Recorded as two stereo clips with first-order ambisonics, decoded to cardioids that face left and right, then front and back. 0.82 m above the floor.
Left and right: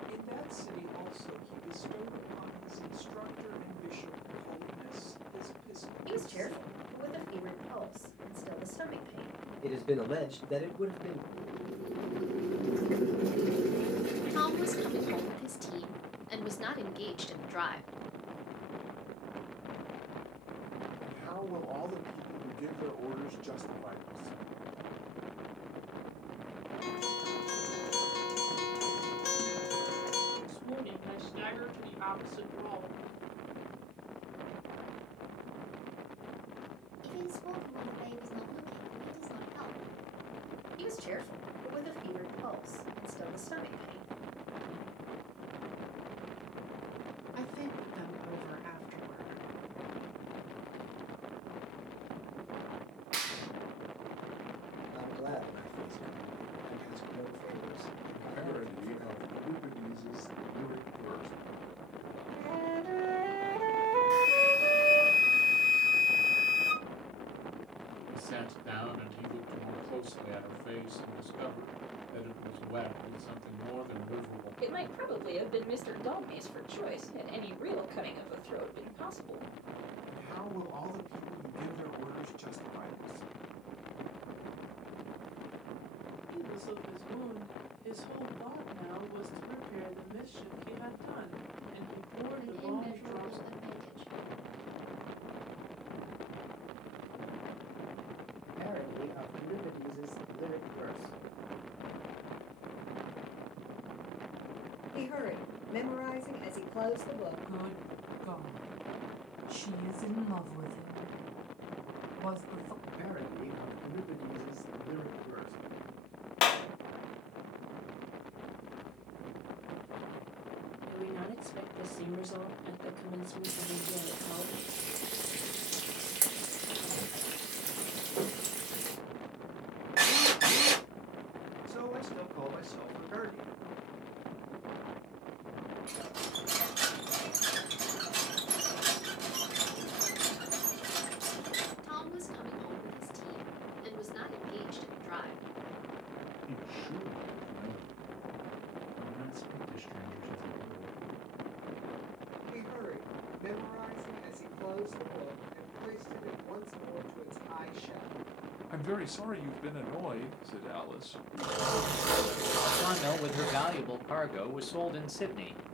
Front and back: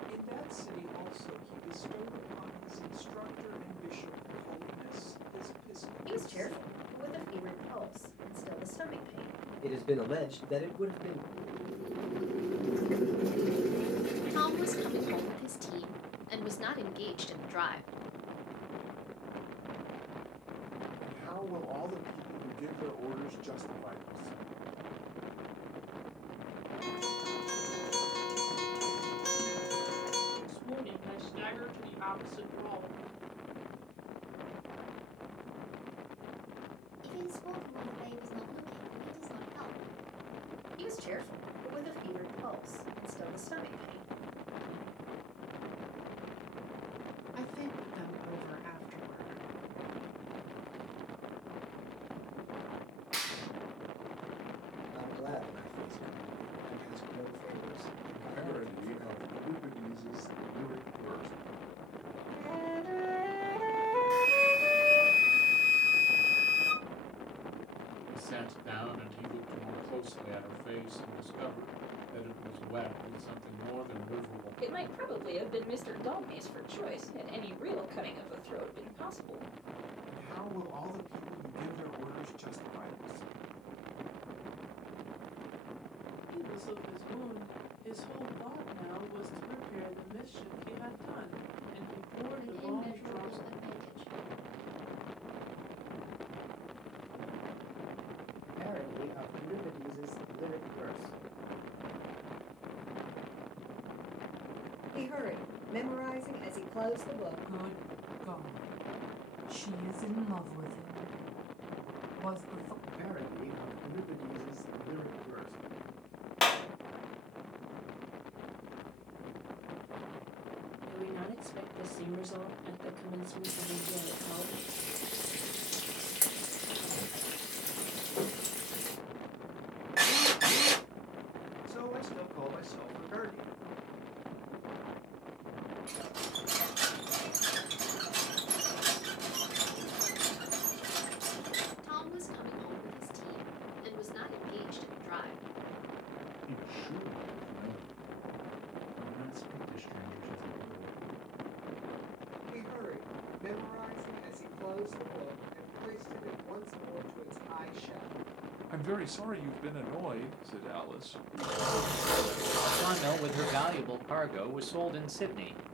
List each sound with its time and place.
0.1 s a woman speaking: 130° right, 1.8 m
6.1 s a woman speaking: 55° right, 1.5 m
9.6 s a man speaking: 20° right, 0.5 m
11.3 s boiling: 85° right, 2 m
14.3 s a woman speaking: 25° left, 0.6 m
21.0 s a man speaking: 125° right, 2.5 m
26.8 s a guitar: 75° left, 0.8 m
30.5 s a woman speaking: 80° right, 2.5 m
37.0 s a woman speaking: 95° right, 1.9 m
40.8 s a woman speaking: 125° right, 1.5 m
47.4 s a woman speaking: 90° right, 2.5 m
53.1 s a clap: 95° right, 1.3 m
54.9 s a man speaking: 115° right, 3 m
58.2 s a man speaking: 85° left, 1.0 m
62.2 s a flute: 90° right, 0.5 m
64.1 s a flute: 55° left, 0.7 m
68.1 s a man speaking: 115° right, 2 m
74.6 s a woman speaking: 115° right, 3 m
80.1 s a man speaking: 70° right, 2 m
86.3 s a woman speaking: 95° right, 3.5 m
92.4 s a woman speaking: 45° right, 1.5 m
98.5 s a man speaking: 100° right, 2.5 m
104.9 s a woman speaking: 80° left, 0.8 m
107.5 s a woman speaking: 105° right, 3.5 m
112.8 s a man speaking: 100° right, 2.5 m
116.4 s a clap: 65° left, 0.6 m
120.8 s a woman speaking: 125° right, 2.0 m
123.4 s frying: 65° right, 1.4 m
130.0 s a drill: 120° right, 3.5 m
131.7 s a man speaking: 50° right, 0.9 m
135.9 s cutlery clinking: 130° right, 0.8 m
141.8 s a woman speaking: straight ahead, 1.2 m
146.5 s a man speaking: 15° left, 1.6 m
149.0 s a man speaking: 110° right, 3.5 m
152.5 s a woman speaking: 105° right, 2 m
158.7 s a man speaking: 140° left, 0.5 m
161.4 s a zipper: 85° right, 3 m
162.8 s a man speaking: 155° left, 0.5 m